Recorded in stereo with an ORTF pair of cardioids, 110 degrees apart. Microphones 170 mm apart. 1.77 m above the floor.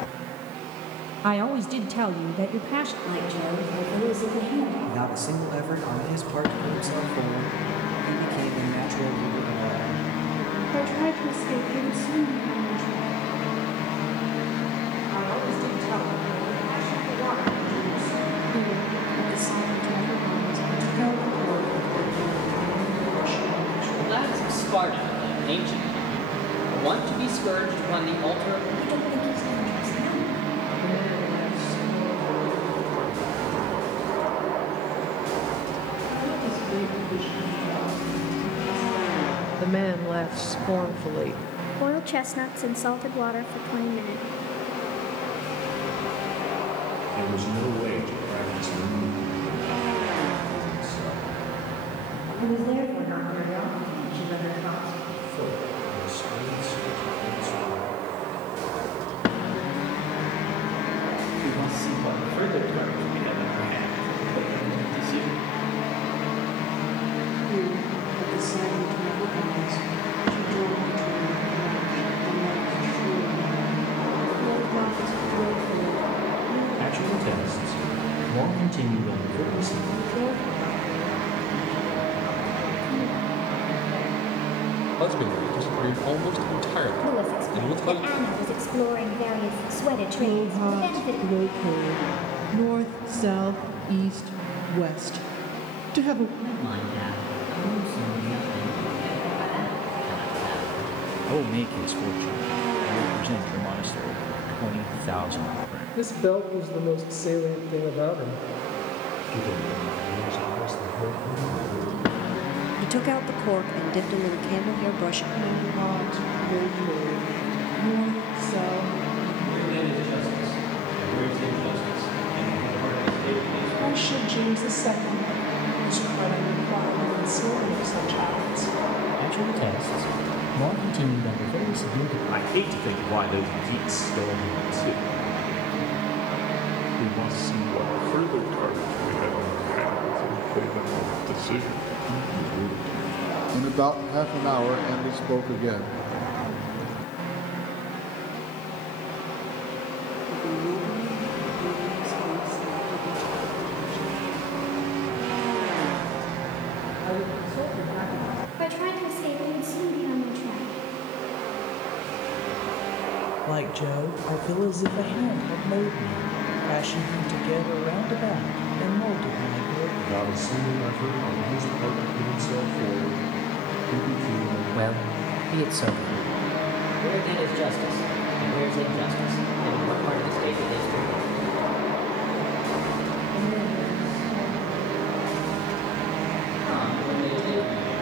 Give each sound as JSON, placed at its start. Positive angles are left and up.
{"t": 1.2, "sound": "a woman speaking", "azimuth_deg": -35, "distance_m": 0.5}
{"t": 3.0, "sound": "a woman speaking", "azimuth_deg": -40, "distance_m": 3.5}
{"t": 4.9, "sound": "a man speaking", "azimuth_deg": -50, "distance_m": 1.2}
{"t": 10.7, "sound": "a woman speaking", "azimuth_deg": 5, "distance_m": 3.5}
{"t": 15.1, "sound": "a woman speaking", "azimuth_deg": -25, "distance_m": 5.5}
{"t": 18.5, "sound": "a woman speaking", "azimuth_deg": -30, "distance_m": 1.6}
{"t": 20.7, "sound": "a woman speaking", "azimuth_deg": -10, "distance_m": 4.5}
{"t": 24.0, "sound": "a man speaking", "azimuth_deg": -40, "distance_m": 3.0}
{"t": 28.7, "sound": "a woman speaking", "azimuth_deg": -60, "distance_m": 4.5}
{"t": 30.8, "sound": "a woman speaking", "azimuth_deg": -50, "distance_m": 3.5}
{"t": 36.0, "sound": "a woman speaking", "azimuth_deg": -5, "distance_m": 5.0}
{"t": 39.6, "sound": "a woman speaking", "azimuth_deg": 5, "distance_m": 0.5}
{"t": 41.8, "sound": "a woman speaking", "azimuth_deg": 55, "distance_m": 0.5}
{"t": 47.1, "sound": "a man speaking", "azimuth_deg": -60, "distance_m": 2.0}
{"t": 52.4, "sound": "a woman speaking", "azimuth_deg": -70, "distance_m": 2.5}
{"t": 55.1, "sound": "a man speaking", "azimuth_deg": -65, "distance_m": 3.0}
{"t": 61.4, "sound": "a man speaking", "azimuth_deg": -45, "distance_m": 3.0}
{"t": 67.5, "sound": "a woman speaking", "azimuth_deg": 0, "distance_m": 4.5}
{"t": 74.4, "sound": "a woman speaking", "azimuth_deg": -50, "distance_m": 1.4}
{"t": 76.8, "sound": "a man speaking", "azimuth_deg": -40, "distance_m": 1.8}
{"t": 79.9, "sound": "a woman speaking", "azimuth_deg": -35, "distance_m": 2.5}
{"t": 85.0, "sound": "a man speaking", "azimuth_deg": 30, "distance_m": 0.9}
{"t": 87.0, "sound": "a woman speaking", "azimuth_deg": 45, "distance_m": 0.8}
{"t": 90.2, "sound": "a woman speaking", "azimuth_deg": -50, "distance_m": 0.7}
{"t": 96.4, "sound": "a man speaking", "azimuth_deg": -10, "distance_m": 5.5}
{"t": 101.3, "sound": "a man speaking", "azimuth_deg": -10, "distance_m": 0.6}
{"t": 106.0, "sound": "a woman speaking", "azimuth_deg": 35, "distance_m": 0.8}
{"t": 109.2, "sound": "a man speaking", "azimuth_deg": 5, "distance_m": 1.4}
{"t": 111.2, "sound": "a man speaking", "azimuth_deg": -15, "distance_m": 4.5}
{"t": 112.8, "sound": "a woman speaking", "azimuth_deg": 50, "distance_m": 0.5}
{"t": 115.3, "sound": "a woman speaking", "azimuth_deg": -35, "distance_m": 1.7}
{"t": 119.4, "sound": "a man speaking", "azimuth_deg": -55, "distance_m": 5.0}
{"t": 123.8, "sound": "a woman speaking", "azimuth_deg": -30, "distance_m": 2.0}
{"t": 129.2, "sound": "a man speaking", "azimuth_deg": 30, "distance_m": 1.0}
{"t": 132.3, "sound": "a man speaking", "azimuth_deg": 20, "distance_m": 0.8}
{"t": 137.0, "sound": "a man speaking", "azimuth_deg": -55, "distance_m": 1.1}
{"t": 142.1, "sound": "a man speaking", "azimuth_deg": -35, "distance_m": 1.1}
{"t": 143.5, "sound": "a man speaking", "azimuth_deg": -30, "distance_m": 0.8}
{"t": 150.3, "sound": "a woman speaking", "azimuth_deg": -5, "distance_m": 1.4}
{"t": 157.0, "sound": "a woman speaking", "azimuth_deg": -60, "distance_m": 1.4}
{"t": 158.6, "sound": "a woman speaking", "azimuth_deg": -45, "distance_m": 2.0}
{"t": 163.5, "sound": "a woman speaking", "azimuth_deg": 40, "distance_m": 0.9}
{"t": 170.0, "sound": "a man speaking", "azimuth_deg": -20, "distance_m": 1.6}
{"t": 174.7, "sound": "a man speaking", "azimuth_deg": -25, "distance_m": 1.1}
{"t": 177.0, "sound": "a man speaking", "azimuth_deg": -15, "distance_m": 2.5}
{"t": 183.3, "sound": "a woman speaking", "azimuth_deg": -60, "distance_m": 1.7}
{"t": 186.7, "sound": "a man speaking", "azimuth_deg": -20, "distance_m": 4.0}